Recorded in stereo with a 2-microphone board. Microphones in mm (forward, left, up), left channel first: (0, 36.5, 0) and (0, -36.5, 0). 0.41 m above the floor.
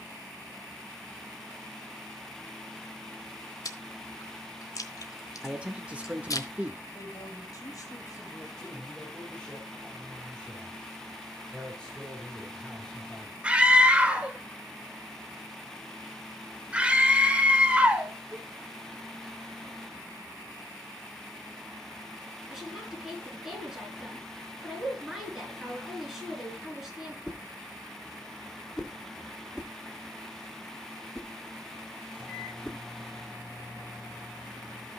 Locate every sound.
3.6 s chewing: 55° left (ahead or behind), 1.2 m
5.4 s a man speaking: 20° right (ahead or behind), 0.8 m
6.9 s a woman speaking: 55° left (ahead or behind), 2.5 m
8.6 s a man speaking: 5° left (ahead or behind), 4.5 m
13.4 s a scream: 15° right (ahead or behind), 1.3 m
18.3 s a cowbell: centre (ahead or behind), 4 m
22.5 s a woman speaking: 10° right (ahead or behind), 5 m
27.3 s a whoosh: 5° left (ahead or behind), 1.7 m
32.1 s a microwave: 15° right (ahead or behind), 3.5 m